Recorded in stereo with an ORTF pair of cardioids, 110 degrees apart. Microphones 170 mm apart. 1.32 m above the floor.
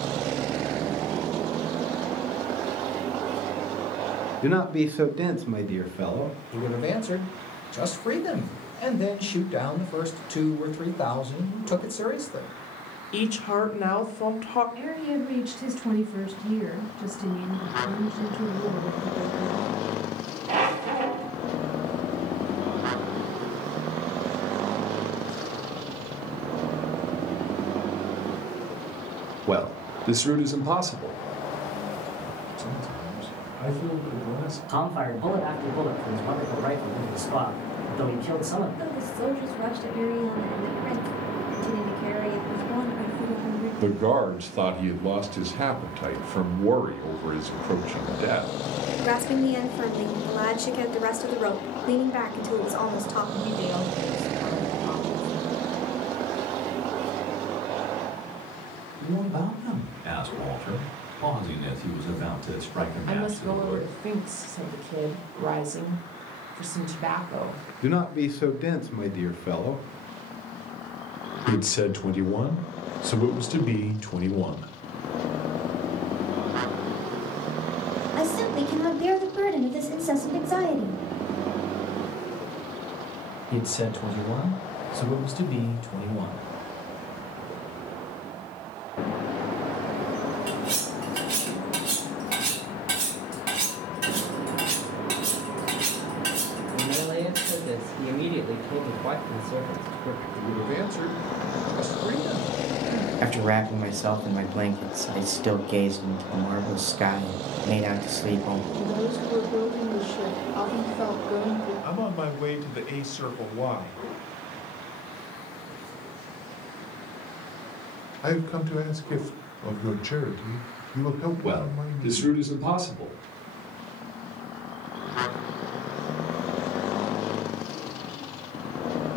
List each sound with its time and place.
4.4 s a man speaking: 10° left, 0.7 m; by 6.4 s 80° right, 0.8 m
6.5 s a man speaking: 30° left, 0.7 m
13.1 s a woman speaking: 45° left, 0.5 m
14.8 s a woman speaking: 5° right, 1.3 m
20.5 s a squeak: 45° right, 1.0 m
29.5 s a man speaking: 20° right, 0.5 m
32.6 s a man speaking: straight ahead, 1.3 m
34.7 s a man speaking: 70° right, 1.4 m
38.8 s a woman speaking: 60° right, 1.2 m
42.5 s a woman speaking: 10° left, 0.6 m
43.8 s a man speaking: 45° right, 0.6 m
49.0 s a woman speaking: 55° left, 0.5 m
53.3 s a woman speaking: straight ahead, 1.3 m
59.0 s a man speaking: 65° right, 1.4 m
63.1 s a woman speaking: 45° right, 0.5 m
67.8 s a man speaking: 60° left, 0.5 m
71.5 s a man speaking: 55° left, 0.6 m
78.2 s a woman speaking: straight ahead, 1.2 m
83.5 s a man speaking: 35° left, 0.8 m
90.5 s cutlery clinking: 65° right, 1.3 m
96.7 s a man speaking: 40° right, 0.6 m
100.3 s a man speaking: 65° right, 0.6 m
103.2 s a man speaking: 40° right, 0.6 m
108.7 s a woman speaking: 5° left, 0.6 m
111.8 s a man speaking: 45° left, 0.7 m
118.2 s a man speaking: 20° left, 0.7 m
121.4 s a man speaking: 70° right, 1.4 m